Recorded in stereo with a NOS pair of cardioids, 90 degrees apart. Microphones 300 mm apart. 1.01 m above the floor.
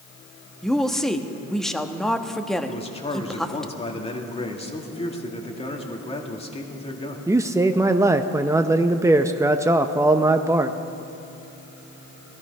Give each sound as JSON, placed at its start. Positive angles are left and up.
{"t": 0.6, "sound": "a woman speaking", "azimuth_deg": 0, "distance_m": 1.2}
{"t": 2.7, "sound": "a man speaking", "azimuth_deg": 20, "distance_m": 2.0}
{"t": 7.3, "sound": "a man speaking", "azimuth_deg": -10, "distance_m": 0.6}